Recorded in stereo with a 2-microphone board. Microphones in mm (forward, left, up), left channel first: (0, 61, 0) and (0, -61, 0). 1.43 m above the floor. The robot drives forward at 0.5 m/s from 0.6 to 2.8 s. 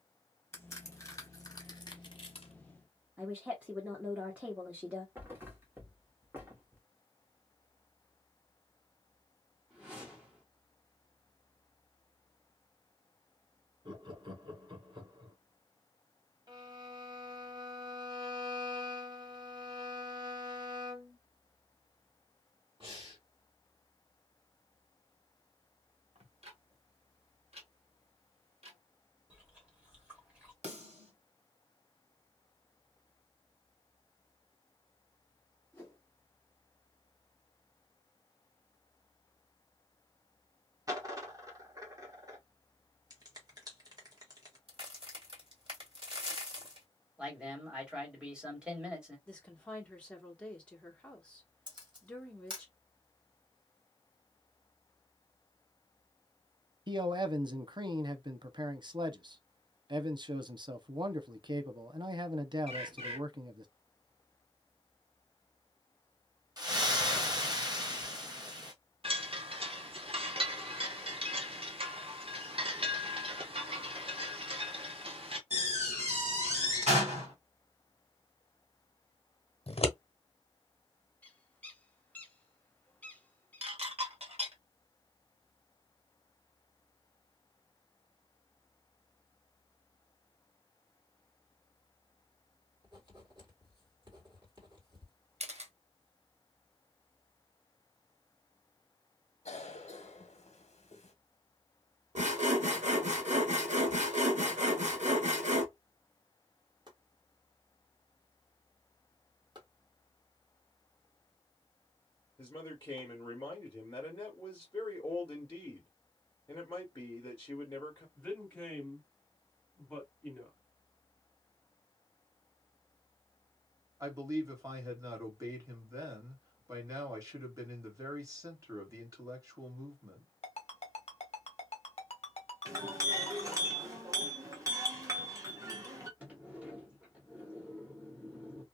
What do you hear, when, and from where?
0.5 s a crack: 20° left (ahead or behind), 1.4 m; by 2.5 s 60° left (ahead or behind), 0.6 m
3.2 s a woman speaking: 10° right (ahead or behind), 1.0 m
5.2 s a thud: 20° right (ahead or behind), 1.1 m
9.7 s a whoosh: 10° right (ahead or behind), 1.2 m
13.8 s laughter: 40° right (ahead or behind), 0.9 m
16.5 s a violin: 35° right (ahead or behind), 0.7 m
22.8 s breathing: 45° right (ahead or behind), 1.9 m
26.1 s ticking: 55° right (ahead or behind), 1.3 m
29.3 s chewing: 10° right (ahead or behind), 1.6 m
30.6 s a snare drum: 65° right (ahead or behind), 1.7 m
35.7 s a whoosh: 20° left (ahead or behind), 1.5 m
40.9 s a dropped coin: 30° right (ahead or behind), 1.2 m
43.1 s a finger snap: 35° right (ahead or behind), 1.2 m
44.7 s a crack: 50° right (ahead or behind), 1.7 m
47.2 s a man speaking: 5° right (ahead or behind), 1.7 m
49.3 s a woman speaking: 10° left (ahead or behind), 1.1 m
51.7 s a camera shutter: 40° right (ahead or behind), 1.2 m
56.9 s a man speaking: 40° right (ahead or behind), 0.5 m
62.7 s a bird: 55° right (ahead or behind), 0.9 m
66.6 s a splash: 35° right (ahead or behind), 0.8 m
69.0 s a chime: 50° right (ahead or behind), 0.7 m
75.5 s a door slam: 70° right (ahead or behind), 1.7 m
79.7 s scissors: 55° left (ahead or behind), 0.9 m
81.2 s a bird: 15° left (ahead or behind), 0.7 m
83.6 s dishes clattering: 60° right (ahead or behind), 0.8 m
92.8 s writing: 40° right (ahead or behind), 1.9 m
95.4 s a camera shutter: 65° right (ahead or behind), 0.7 m
99.5 s a cough: 75° left (ahead or behind), 0.8 m
102.2 s sawing: 90° right, 1.0 m
106.9 s chopping: 40° right (ahead or behind), 1.4 m
112.4 s a man speaking: 20° left (ahead or behind), 1.1 m
118.2 s a man speaking: 15° left (ahead or behind), 1.5 m
124.0 s a man speaking: 30° right (ahead or behind), 1.4 m
130.4 s a ringtone: 65° left (ahead or behind), 0.8 m
132.7 s a clink: 30° right (ahead or behind), 0.7 m
136.2 s a sliding door: 10° right (ahead or behind), 1.1 m